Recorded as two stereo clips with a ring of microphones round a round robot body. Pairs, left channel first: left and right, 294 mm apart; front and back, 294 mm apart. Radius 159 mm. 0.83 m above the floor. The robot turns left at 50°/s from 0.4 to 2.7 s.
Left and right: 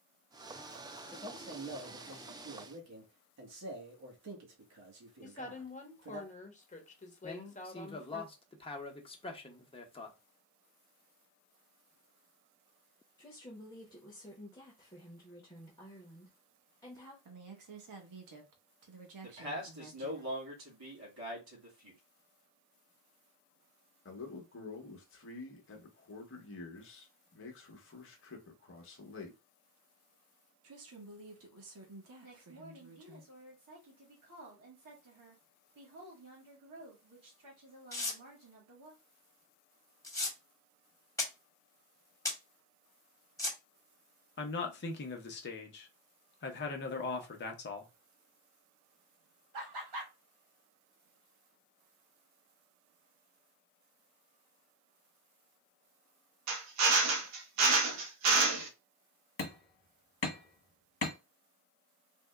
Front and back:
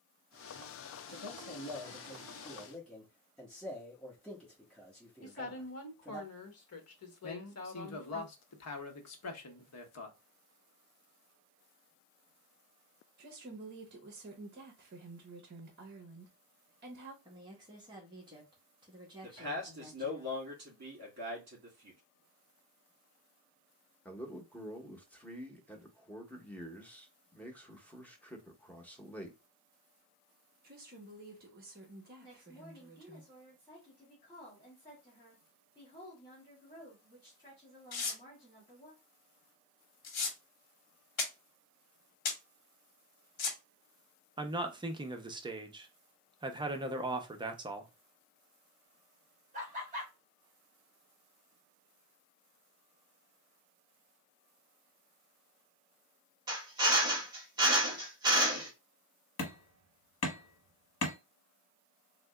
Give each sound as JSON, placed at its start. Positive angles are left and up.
{"t": 1.1, "sound": "a man speaking", "azimuth_deg": -5, "distance_m": 1.2}
{"t": 5.2, "sound": "a woman speaking", "azimuth_deg": 25, "distance_m": 1.2}
{"t": 7.2, "sound": "a man speaking", "azimuth_deg": 20, "distance_m": 0.9}
{"t": 13.2, "sound": "a woman speaking", "azimuth_deg": 160, "distance_m": 0.8}
{"t": 17.2, "sound": "a woman speaking", "azimuth_deg": -105, "distance_m": 0.9}
{"t": 19.2, "sound": "a man speaking", "azimuth_deg": -125, "distance_m": 2.0}
{"t": 24.1, "sound": "a man speaking", "azimuth_deg": 80, "distance_m": 0.9}
{"t": 30.6, "sound": "a woman speaking", "azimuth_deg": -125, "distance_m": 0.9}
{"t": 32.2, "sound": "a woman speaking", "azimuth_deg": -75, "distance_m": 1.8}
{"t": 37.9, "sound": "tearing paper", "azimuth_deg": 10, "distance_m": 1.1}
{"t": 44.4, "sound": "a man speaking", "azimuth_deg": 115, "distance_m": 0.6}
{"t": 49.5, "sound": "laughter", "azimuth_deg": -110, "distance_m": 1.4}
{"t": 56.5, "sound": "a drill", "azimuth_deg": -105, "distance_m": 0.8}
{"t": 59.4, "sound": "hammering", "azimuth_deg": 35, "distance_m": 1.3}